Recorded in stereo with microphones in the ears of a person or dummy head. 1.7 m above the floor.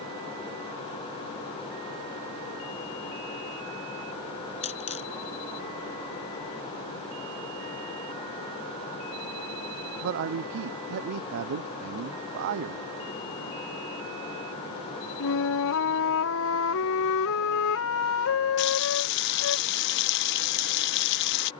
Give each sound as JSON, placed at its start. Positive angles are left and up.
{"t": 4.6, "sound": "a dropped coin", "side_deg": 35}
{"t": 10.0, "sound": "a man speaking", "side_deg": -55}
{"t": 15.2, "sound": "a flute", "side_deg": 75}
{"t": 18.6, "sound": "a running tap", "side_deg": 55}